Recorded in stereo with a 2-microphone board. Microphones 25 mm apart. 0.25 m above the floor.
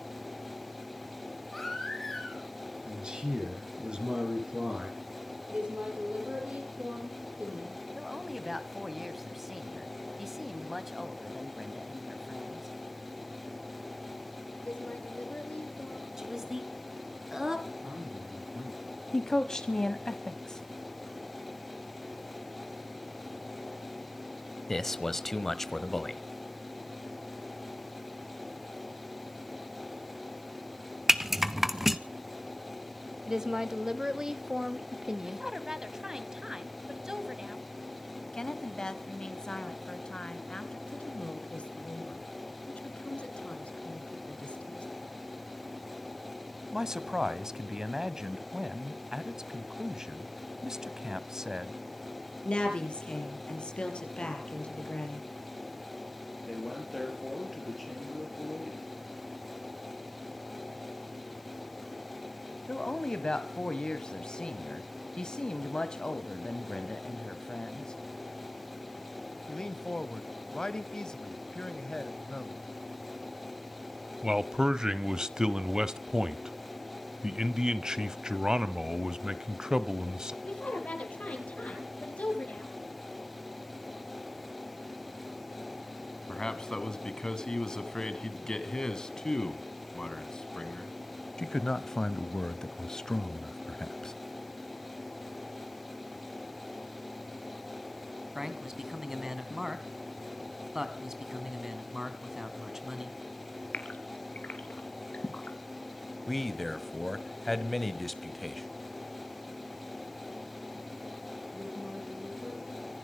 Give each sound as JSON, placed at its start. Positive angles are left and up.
{"t": 1.5, "sound": "a baby crying", "side_deg": 0, "distance_m": 6.5}
{"t": 2.9, "sound": "a man speaking", "side_deg": -40, "distance_m": 3.5}
{"t": 5.5, "sound": "a woman speaking", "side_deg": -75, "distance_m": 9.0}
{"t": 8.0, "sound": "a woman speaking", "side_deg": -5, "distance_m": 1.5}
{"t": 14.6, "sound": "a woman speaking", "side_deg": 70, "distance_m": 4.5}
{"t": 16.2, "sound": "a woman speaking", "side_deg": -15, "distance_m": 4.0}
{"t": 17.7, "sound": "a man speaking", "side_deg": -55, "distance_m": 6.5}
{"t": 19.1, "sound": "a woman speaking", "side_deg": 30, "distance_m": 1.1}
{"t": 24.7, "sound": "a man speaking", "side_deg": 15, "distance_m": 1.4}
{"t": 31.1, "sound": "a rattle", "side_deg": -5, "distance_m": 0.9}
{"t": 33.3, "sound": "a woman speaking", "side_deg": -25, "distance_m": 1.2}
{"t": 35.2, "sound": "a woman speaking", "side_deg": -25, "distance_m": 1.5}
{"t": 38.3, "sound": "a woman speaking", "side_deg": 35, "distance_m": 1.5}
{"t": 40.9, "sound": "a woman speaking", "side_deg": 65, "distance_m": 3.0}
{"t": 46.7, "sound": "a man speaking", "side_deg": -20, "distance_m": 1.3}
{"t": 52.5, "sound": "a woman speaking", "side_deg": 45, "distance_m": 5.5}
{"t": 56.5, "sound": "a man speaking", "side_deg": -5, "distance_m": 6.5}
{"t": 62.7, "sound": "a woman speaking", "side_deg": 35, "distance_m": 1.3}
{"t": 69.5, "sound": "a man speaking", "side_deg": 30, "distance_m": 1.0}
{"t": 74.2, "sound": "a man speaking", "side_deg": -30, "distance_m": 1.1}
{"t": 80.4, "sound": "a woman speaking", "side_deg": 70, "distance_m": 7.5}
{"t": 86.3, "sound": "a man speaking", "side_deg": 30, "distance_m": 1.8}
{"t": 91.4, "sound": "a man speaking", "side_deg": 25, "distance_m": 1.1}
{"t": 98.3, "sound": "a man speaking", "side_deg": -20, "distance_m": 2.0}
{"t": 103.7, "sound": "a gasp", "side_deg": 70, "distance_m": 2.5}
{"t": 106.3, "sound": "a man speaking", "side_deg": 5, "distance_m": 1.6}
{"t": 111.5, "sound": "a woman speaking", "side_deg": -65, "distance_m": 8.0}